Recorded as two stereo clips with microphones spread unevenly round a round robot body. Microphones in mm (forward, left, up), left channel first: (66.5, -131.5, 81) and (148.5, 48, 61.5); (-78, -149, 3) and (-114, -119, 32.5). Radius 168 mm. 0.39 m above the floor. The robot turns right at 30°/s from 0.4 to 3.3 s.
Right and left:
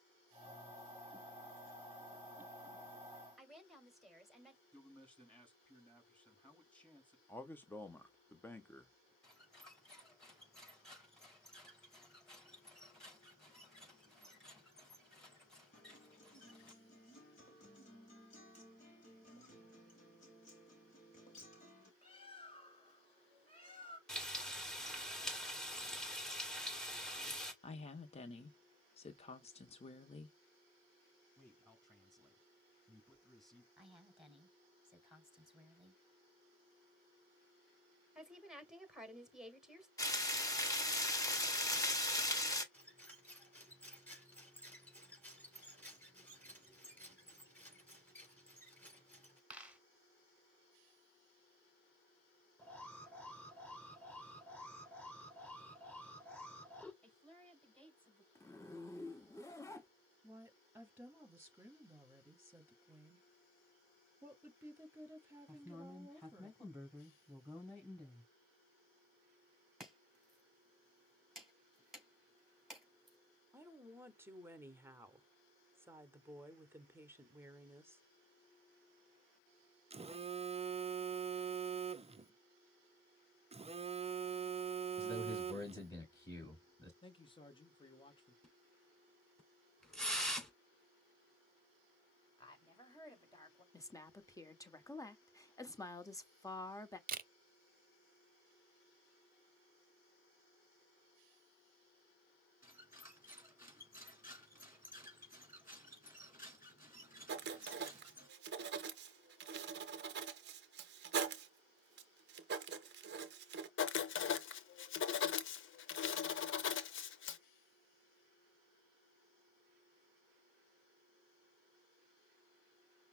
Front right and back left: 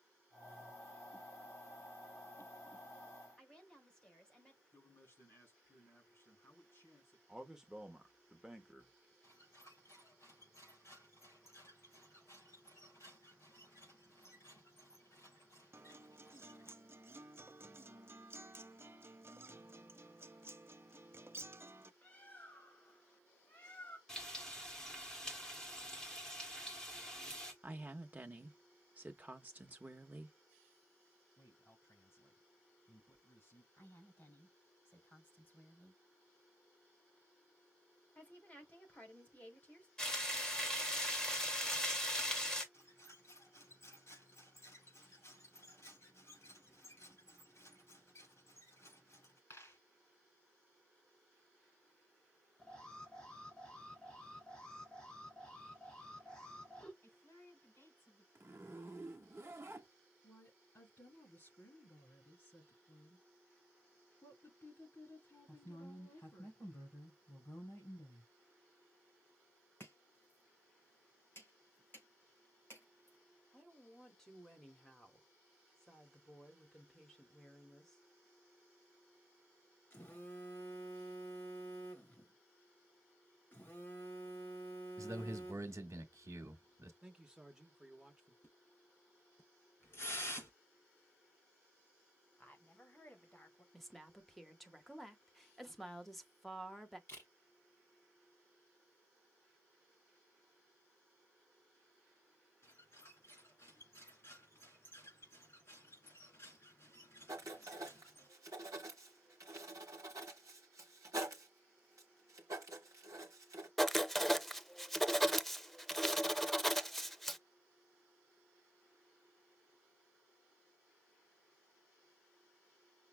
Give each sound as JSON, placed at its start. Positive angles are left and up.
{"t": 3.4, "sound": "a woman speaking", "azimuth_deg": -20, "distance_m": 2.0}
{"t": 4.7, "sound": "a man speaking", "azimuth_deg": -30, "distance_m": 4.0}
{"t": 7.3, "sound": "a man speaking", "azimuth_deg": -35, "distance_m": 0.8}
{"t": 9.2, "sound": "a squeak", "azimuth_deg": -30, "distance_m": 3.5}
{"t": 15.7, "sound": "a guitar", "azimuth_deg": -175, "distance_m": 0.7}
{"t": 22.0, "sound": "a bird", "azimuth_deg": -55, "distance_m": 2.0}
{"t": 24.1, "sound": "frying", "azimuth_deg": -25, "distance_m": 1.7}
{"t": 27.6, "sound": "a woman speaking", "azimuth_deg": -130, "distance_m": 0.8}
{"t": 31.4, "sound": "a man speaking", "azimuth_deg": -25, "distance_m": 4.5}
{"t": 33.8, "sound": "a woman speaking", "azimuth_deg": -20, "distance_m": 2.5}
{"t": 38.1, "sound": "a woman speaking", "azimuth_deg": -20, "distance_m": 1.8}
{"t": 40.0, "sound": "frying", "azimuth_deg": -45, "distance_m": 1.8}
{"t": 42.7, "sound": "a squeak", "azimuth_deg": -35, "distance_m": 3.0}
{"t": 49.5, "sound": "a dropped coin", "azimuth_deg": -20, "distance_m": 1.8}
{"t": 52.6, "sound": "an alarm", "azimuth_deg": -30, "distance_m": 2.5}
{"t": 57.0, "sound": "a woman speaking", "azimuth_deg": -30, "distance_m": 3.5}
{"t": 58.4, "sound": "a zipper", "azimuth_deg": -175, "distance_m": 1.2}
{"t": 60.2, "sound": "a woman speaking", "azimuth_deg": -15, "distance_m": 3.0}
{"t": 65.5, "sound": "a woman speaking", "azimuth_deg": -25, "distance_m": 3.5}
{"t": 69.8, "sound": "chopping", "azimuth_deg": -25, "distance_m": 3.0}
{"t": 73.5, "sound": "a woman speaking", "azimuth_deg": -5, "distance_m": 1.1}
{"t": 79.9, "sound": "a phone buzzing", "azimuth_deg": 5, "distance_m": 0.5}
{"t": 85.0, "sound": "a man speaking", "azimuth_deg": 175, "distance_m": 1.3}
{"t": 87.0, "sound": "a man speaking", "azimuth_deg": -85, "distance_m": 0.9}
{"t": 88.4, "sound": "a splash", "azimuth_deg": -25, "distance_m": 2.5}
{"t": 92.4, "sound": "a woman speaking", "azimuth_deg": -45, "distance_m": 2.0}
{"t": 93.7, "sound": "a woman speaking", "azimuth_deg": -45, "distance_m": 1.1}
{"t": 97.1, "sound": "a camera shutter", "azimuth_deg": 20, "distance_m": 0.6}
{"t": 102.6, "sound": "a squeak", "azimuth_deg": -10, "distance_m": 2.5}
{"t": 107.3, "sound": "writing", "azimuth_deg": 100, "distance_m": 0.5}
{"t": 113.8, "sound": "writing", "azimuth_deg": -115, "distance_m": 0.8}